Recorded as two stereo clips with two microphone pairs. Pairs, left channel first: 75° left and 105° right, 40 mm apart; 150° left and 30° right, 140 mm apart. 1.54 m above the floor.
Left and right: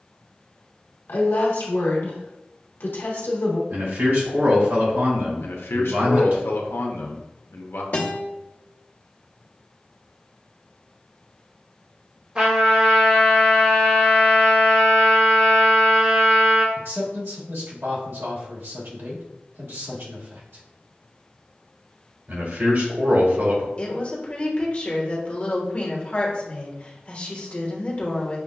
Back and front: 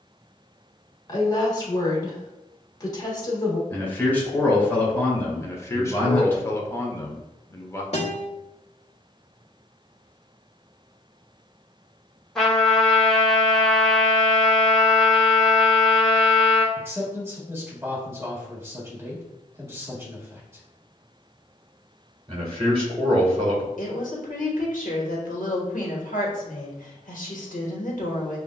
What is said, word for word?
A last word. The test of the war. And a fierce quarrel fell upon them, and a fierce violent quarrel fell upon them, and vi Acceptance of Mister Botham's offer of such a date and to such an effect. And a fierce quarrel fell upon. It was a pretty picture that the little Queen of Hearts made as she stood in the doorway.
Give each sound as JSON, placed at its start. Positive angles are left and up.
{"t": 1.1, "sound": "a woman speaking", "azimuth_deg": 85, "distance_m": 1.3}
{"t": 3.7, "sound": "a man speaking", "azimuth_deg": -135, "distance_m": 1.6}
{"t": 5.4, "sound": "a man speaking", "azimuth_deg": 80, "distance_m": 0.7}
{"t": 7.9, "sound": "a guitar", "azimuth_deg": 115, "distance_m": 1.4}
{"t": 12.3, "sound": "a trumpet", "azimuth_deg": -130, "distance_m": 1.2}
{"t": 16.8, "sound": "a man speaking", "azimuth_deg": -105, "distance_m": 1.8}
{"t": 22.3, "sound": "a man speaking", "azimuth_deg": -75, "distance_m": 1.7}
{"t": 23.8, "sound": "a woman speaking", "azimuth_deg": 130, "distance_m": 1.2}